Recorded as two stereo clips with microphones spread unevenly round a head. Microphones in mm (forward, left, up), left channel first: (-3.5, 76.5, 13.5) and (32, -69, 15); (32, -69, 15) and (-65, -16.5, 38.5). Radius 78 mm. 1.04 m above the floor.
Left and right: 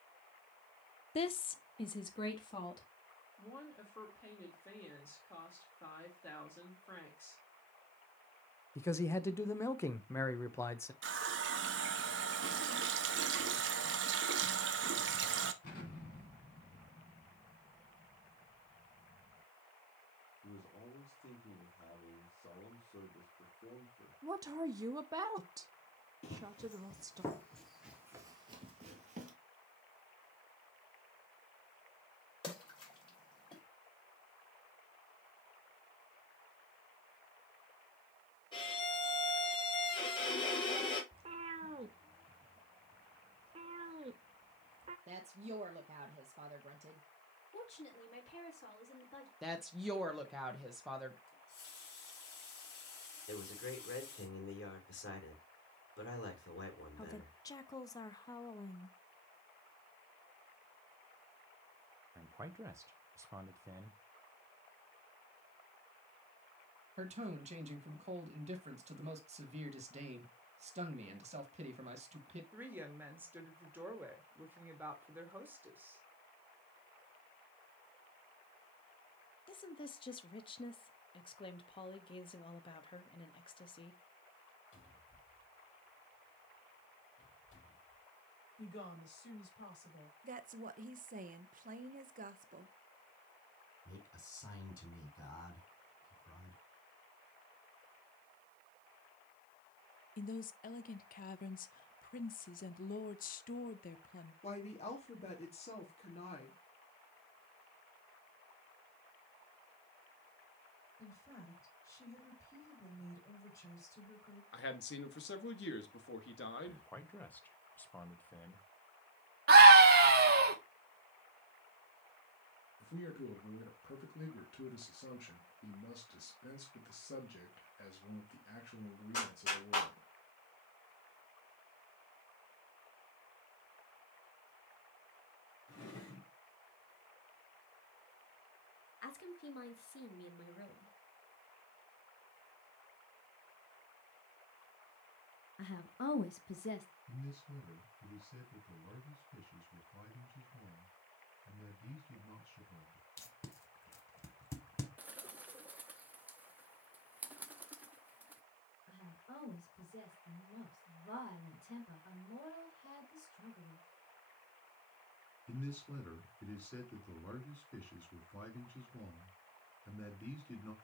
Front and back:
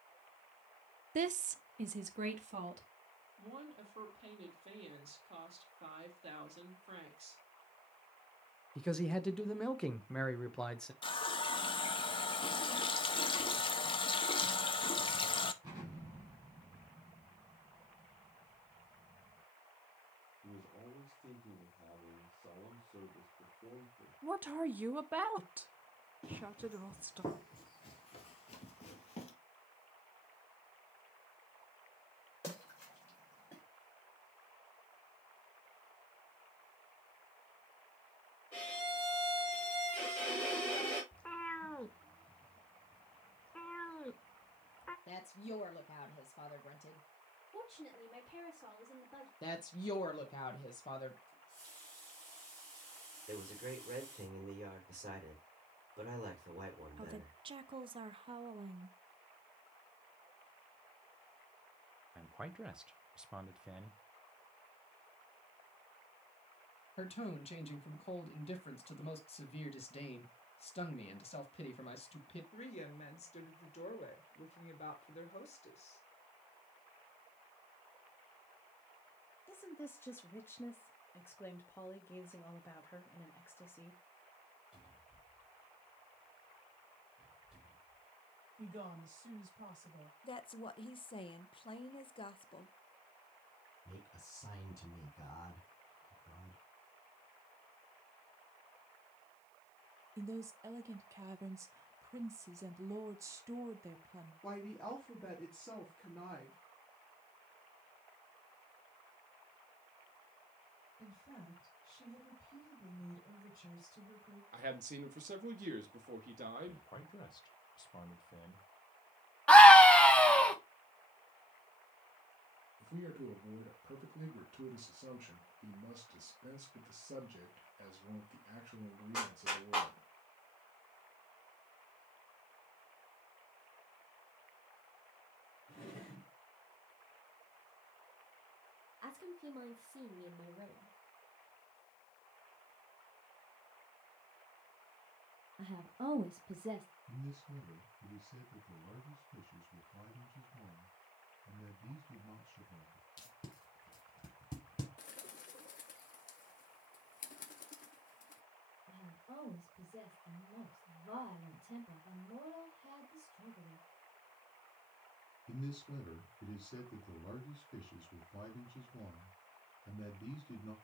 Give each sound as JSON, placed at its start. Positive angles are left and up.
{"t": 1.1, "sound": "a woman speaking", "azimuth_deg": 155, "distance_m": 0.5}
{"t": 3.4, "sound": "a woman speaking", "azimuth_deg": 180, "distance_m": 3.0}
{"t": 8.8, "sound": "a man speaking", "azimuth_deg": 40, "distance_m": 0.7}
{"t": 11.0, "sound": "a running tap", "azimuth_deg": -75, "distance_m": 0.8}
{"t": 15.6, "sound": "an explosion", "azimuth_deg": 85, "distance_m": 5.5}
{"t": 20.4, "sound": "a man speaking", "azimuth_deg": 65, "distance_m": 2.5}
{"t": 24.2, "sound": "a woman speaking", "azimuth_deg": -125, "distance_m": 0.6}
{"t": 26.2, "sound": "running footsteps", "azimuth_deg": 70, "distance_m": 1.5}
{"t": 32.4, "sound": "a splash", "azimuth_deg": 45, "distance_m": 4.0}
{"t": 38.5, "sound": "a violin", "azimuth_deg": 45, "distance_m": 4.0}
{"t": 41.1, "sound": "a cat meowing", "azimuth_deg": -115, "distance_m": 0.6}
{"t": 45.1, "sound": "a woman speaking", "azimuth_deg": -30, "distance_m": 0.9}
{"t": 47.5, "sound": "a woman speaking", "azimuth_deg": 60, "distance_m": 4.0}
{"t": 49.4, "sound": "a woman speaking", "azimuth_deg": 15, "distance_m": 1.1}
{"t": 51.3, "sound": "a running tap", "azimuth_deg": 90, "distance_m": 4.5}
{"t": 53.3, "sound": "a man speaking", "azimuth_deg": 110, "distance_m": 3.0}
{"t": 57.0, "sound": "a woman speaking", "azimuth_deg": 150, "distance_m": 0.7}
{"t": 62.1, "sound": "a man speaking", "azimuth_deg": -105, "distance_m": 0.6}
{"t": 67.0, "sound": "a man speaking", "azimuth_deg": -35, "distance_m": 1.7}
{"t": 72.5, "sound": "a woman speaking", "azimuth_deg": 0, "distance_m": 1.6}
{"t": 79.5, "sound": "a woman speaking", "azimuth_deg": 45, "distance_m": 1.0}
{"t": 84.7, "sound": "a cupboard door", "azimuth_deg": 65, "distance_m": 4.0}
{"t": 88.6, "sound": "a woman speaking", "azimuth_deg": 115, "distance_m": 3.0}
{"t": 90.2, "sound": "a woman speaking", "azimuth_deg": -50, "distance_m": 0.9}
{"t": 93.8, "sound": "a man speaking", "azimuth_deg": 40, "distance_m": 5.0}
{"t": 100.2, "sound": "a woman speaking", "azimuth_deg": 80, "distance_m": 0.8}
{"t": 104.4, "sound": "a woman speaking", "azimuth_deg": 55, "distance_m": 1.7}
{"t": 111.0, "sound": "a woman speaking", "azimuth_deg": 35, "distance_m": 5.0}
{"t": 114.5, "sound": "a man speaking", "azimuth_deg": 120, "distance_m": 1.5}
{"t": 116.7, "sound": "a man speaking", "azimuth_deg": 25, "distance_m": 1.1}
{"t": 119.5, "sound": "a scream", "azimuth_deg": -110, "distance_m": 1.6}
{"t": 122.8, "sound": "a man speaking", "azimuth_deg": 115, "distance_m": 1.8}
{"t": 129.1, "sound": "a clap", "azimuth_deg": 65, "distance_m": 4.0}
{"t": 135.7, "sound": "a drawer", "azimuth_deg": 40, "distance_m": 4.0}
{"t": 139.0, "sound": "a woman speaking", "azimuth_deg": 85, "distance_m": 1.5}
{"t": 145.6, "sound": "a woman speaking", "azimuth_deg": 95, "distance_m": 0.9}
{"t": 147.1, "sound": "a man speaking", "azimuth_deg": 85, "distance_m": 5.5}
{"t": 153.2, "sound": "tape being pulled", "azimuth_deg": 40, "distance_m": 1.1}
{"t": 155.0, "sound": "a bird", "azimuth_deg": 0, "distance_m": 0.6}
{"t": 158.9, "sound": "a woman speaking", "azimuth_deg": 65, "distance_m": 4.5}
{"t": 165.5, "sound": "a man speaking", "azimuth_deg": 30, "distance_m": 3.5}